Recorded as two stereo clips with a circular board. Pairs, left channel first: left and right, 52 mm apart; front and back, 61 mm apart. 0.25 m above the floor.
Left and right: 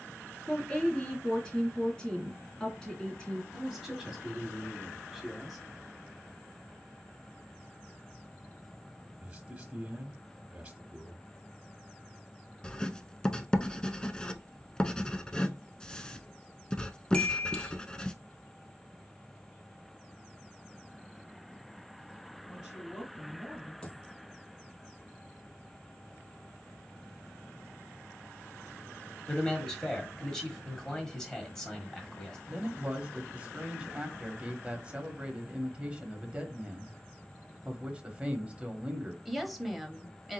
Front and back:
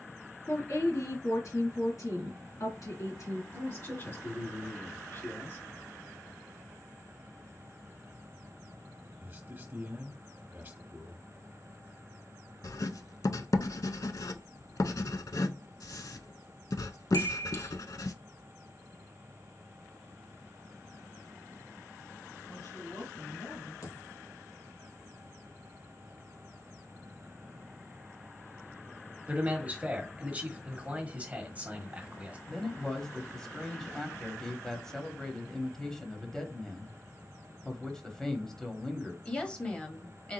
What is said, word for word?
From A D fourteen fourteen up to eighteen. How was Chichester illuminated? She asked. Is this the end? Asked the boy. The demand was fair, and the chief inclined his head in sign of acquiescence. Then it was that the strange actor gave that celebrated imitation of a dead man, of which the fame still lingered. Yes, ma'am, and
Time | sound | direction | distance
0.5 | a woman speaking | 15° left | 2.5 m
3.5 | a man speaking | 5° right | 1.8 m
9.2 | a man speaking | 155° right | 1.2 m
12.6 | writing | 15° left | 0.5 m
17.1 | a chime | 15° left | 2 m
22.5 | a woman speaking | 10° right | 3 m
23.8 | a dropped coin | 20° left | 1.5 m
29.3 | a man speaking | 155° left | 1.3 m
32.5 | a man speaking | 70° right | 1.0 m
39.2 | a woman speaking | 5° right | 0.9 m